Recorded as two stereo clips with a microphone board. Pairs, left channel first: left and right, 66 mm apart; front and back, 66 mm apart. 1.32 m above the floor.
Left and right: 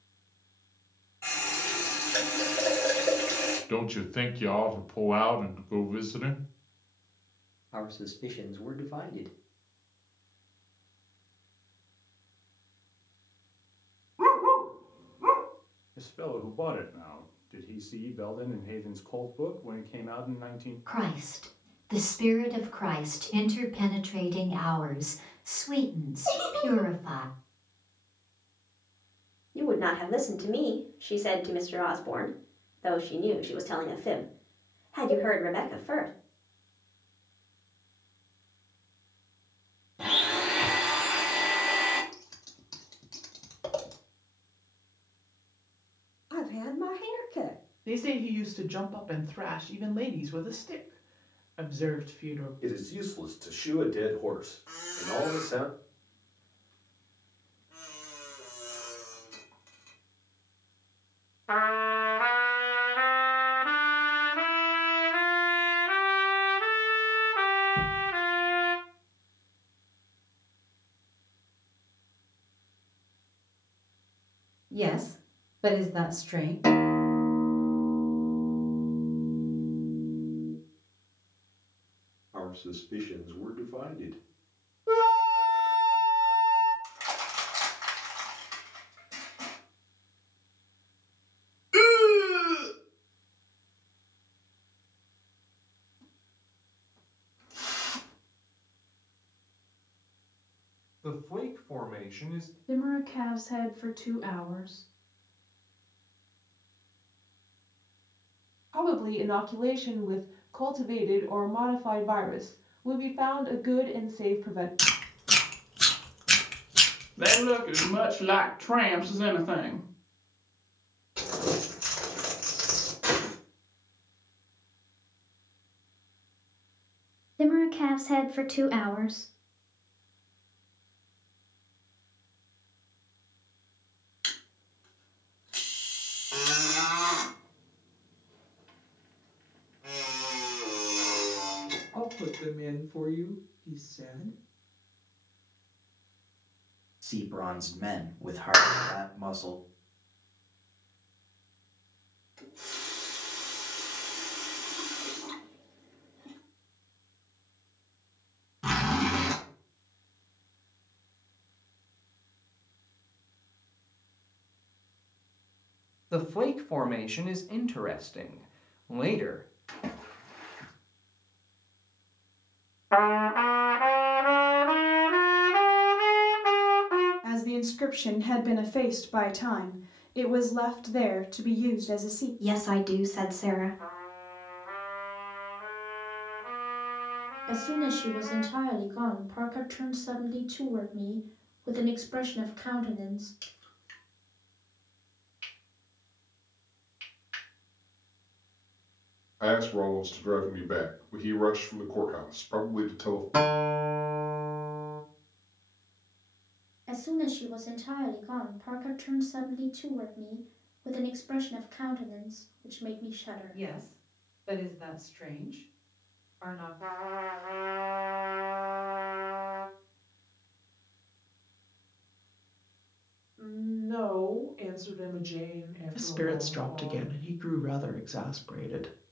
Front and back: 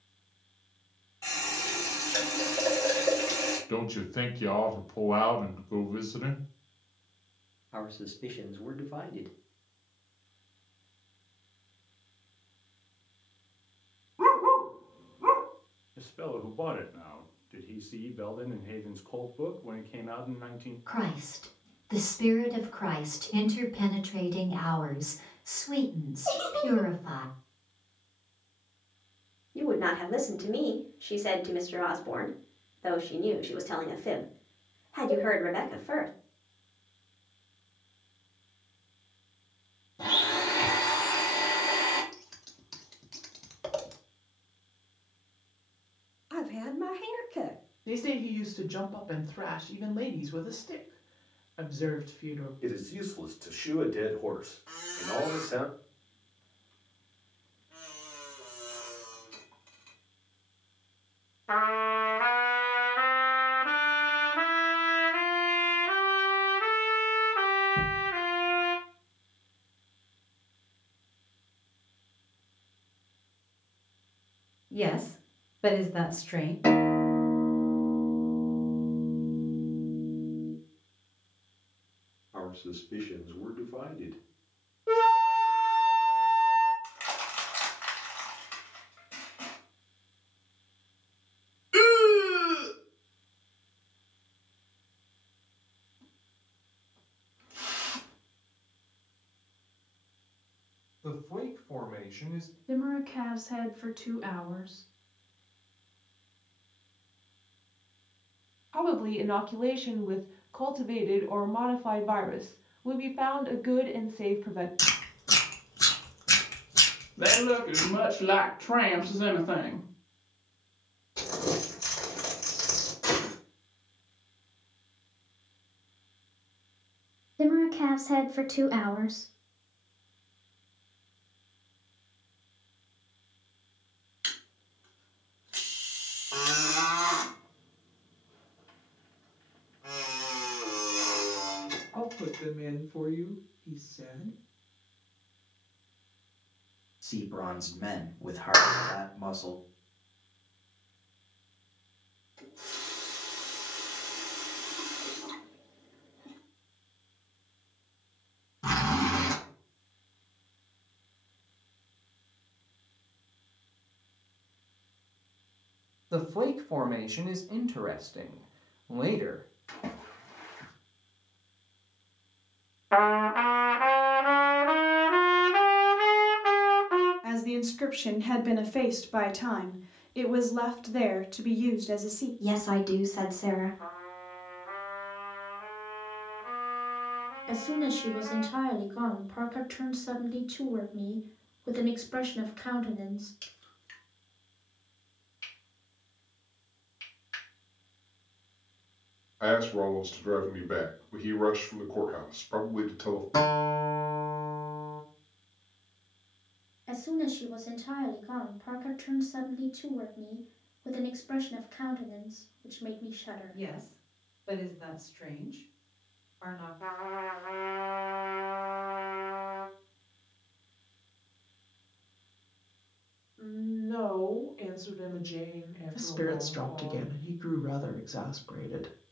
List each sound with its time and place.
1.2 s a running tap: 40° left, 1.4 m
3.7 s a man speaking: 15° left, 0.6 m
7.7 s a man speaking: 65° left, 0.7 m
14.2 s a dog barking: 130° right, 0.9 m
16.0 s a man speaking: 60° left, 0.6 m
20.9 s a woman speaking: 10° right, 1.8 m
26.2 s a giggle: 50° left, 0.9 m
29.6 s a woman speaking: 45° left, 1.0 m
35.1 s a cowbell: 110° left, 0.8 m
40.0 s a blender: 10° right, 0.7 m
42.1 s scissors: 85° left, 0.6 m
46.3 s a woman speaking: 95° left, 0.5 m
47.9 s a woman speaking: 25° right, 0.9 m
52.6 s a man speaking: 50° left, 1.2 m
54.7 s a squeak: 55° left, 0.8 m
61.5 s a trumpet: 40° left, 0.5 m
67.8 s a thud: 55° left, 1.9 m
74.7 s a woman speaking: 70° right, 0.7 m
76.6 s a guitar: 55° left, 1.4 m
82.3 s a man speaking: 55° right, 0.8 m
84.9 s a flute: 90° right, 0.7 m
86.8 s crushing: 60° right, 1.2 m
91.7 s a scream: 55° left, 1.7 m
96.0 s a splash: 115° left, 0.8 m
101.0 s a man speaking: 10° left, 1.5 m
102.7 s a woman speaking: 100° left, 0.9 m
108.7 s a woman speaking: 110° right, 0.6 m
114.8 s chewing: 5° left, 0.5 m
117.2 s a woman speaking: 5° right, 1.0 m
121.2 s crumpling: 15° right, 1.5 m
123.0 s a gunshot: 25° right, 0.8 m
127.4 s a woman speaking: 160° right, 0.5 m
134.2 s a camera shutter: 135° left, 1.1 m
136.3 s a squeak: 15° right, 1.9 m
141.9 s a woman speaking: 55° left, 1.7 m
147.0 s a man speaking: 45° right, 0.7 m
148.5 s a clap: straight ahead, 1.3 m
152.4 s a running tap: 5° right, 1.3 m
158.6 s a zipper: straight ahead, 0.9 m
166.1 s a man speaking: 170° left, 0.5 m
169.7 s a splash: 10° left, 1.2 m
172.9 s a trumpet: 85° left, 0.6 m
177.2 s a woman speaking: 90° left, 0.6 m
182.4 s a woman speaking: straight ahead, 1.1 m
183.8 s a trumpet: straight ahead, 1.6 m
187.5 s a woman speaking: 85° right, 1.1 m
193.4 s a crack: 60° left, 0.9 m
195.4 s cutlery clinking: 30° right, 1.2 m
199.4 s a man speaking: 70° left, 1.1 m
203.3 s a guitar: 25° right, 0.8 m
206.9 s a woman speaking: 45° right, 1.0 m
213.5 s a woman speaking: 15° right, 1.6 m
216.8 s a trumpet: 50° right, 0.6 m
223.4 s a woman speaking: 40° right, 1.1 m
225.9 s a woman speaking: 10° left, 0.7 m